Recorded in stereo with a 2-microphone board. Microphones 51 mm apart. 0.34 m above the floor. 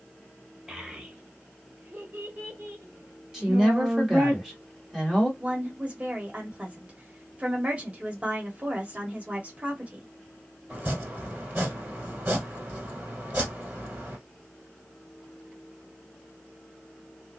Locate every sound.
0.7 s a child speaking: 15° right (ahead or behind), 1.2 m; by 4.3 s 65° right (ahead or behind), 2.5 m
3.3 s a woman speaking: 10° right (ahead or behind), 1.4 m
5.4 s a woman speaking: 30° right (ahead or behind), 1.2 m
10.7 s chopping: 40° right (ahead or behind), 1.6 m